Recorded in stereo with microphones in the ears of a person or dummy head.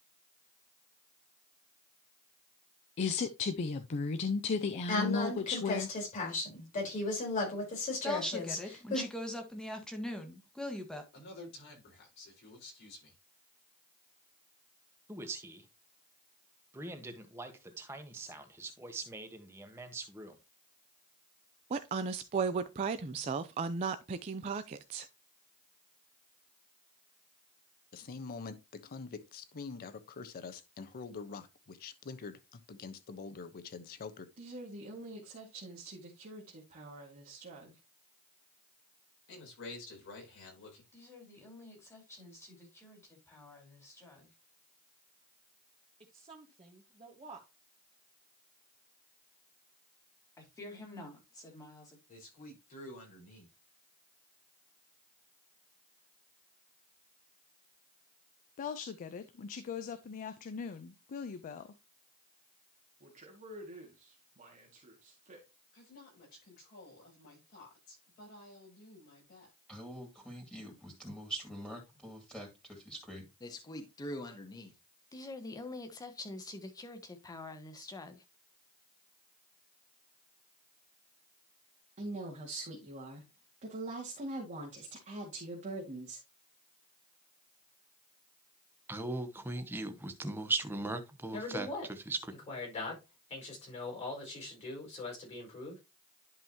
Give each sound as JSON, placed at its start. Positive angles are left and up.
{"t": 3.0, "sound": "a woman speaking", "side_deg": 35, "distance_m": 0.6}
{"t": 4.9, "sound": "a woman speaking", "side_deg": 40, "distance_m": 4.5}
{"t": 8.0, "sound": "a woman speaking", "side_deg": 5, "distance_m": 1.7}
{"t": 11.1, "sound": "a man speaking", "side_deg": 55, "distance_m": 4.5}
{"t": 15.1, "sound": "a man speaking", "side_deg": -10, "distance_m": 1.5}
{"t": 21.7, "sound": "a woman speaking", "side_deg": -30, "distance_m": 0.6}
{"t": 27.9, "sound": "a man speaking", "side_deg": 50, "distance_m": 1.1}
{"t": 34.4, "sound": "a woman speaking", "side_deg": -45, "distance_m": 2.0}
{"t": 39.3, "sound": "a man speaking", "side_deg": 65, "distance_m": 4.0}
{"t": 40.9, "sound": "a woman speaking", "side_deg": 15, "distance_m": 4.5}
{"t": 46.0, "sound": "a woman speaking", "side_deg": -30, "distance_m": 1.6}
{"t": 50.4, "sound": "a woman speaking", "side_deg": 15, "distance_m": 3.5}
{"t": 52.1, "sound": "a man speaking", "side_deg": 40, "distance_m": 5.0}
{"t": 58.6, "sound": "a woman speaking", "side_deg": 45, "distance_m": 0.7}
{"t": 63.0, "sound": "a man speaking", "side_deg": -45, "distance_m": 2.0}
{"t": 65.7, "sound": "a woman speaking", "side_deg": 45, "distance_m": 7.5}
{"t": 69.7, "sound": "a man speaking", "side_deg": 0, "distance_m": 2.5}
{"t": 73.4, "sound": "a man speaking", "side_deg": 20, "distance_m": 1.2}
{"t": 75.1, "sound": "a woman speaking", "side_deg": 20, "distance_m": 1.3}
{"t": 82.0, "sound": "a woman speaking", "side_deg": -40, "distance_m": 2.5}
{"t": 88.9, "sound": "a man speaking", "side_deg": -10, "distance_m": 1.1}
{"t": 91.3, "sound": "a man speaking", "side_deg": 35, "distance_m": 5.0}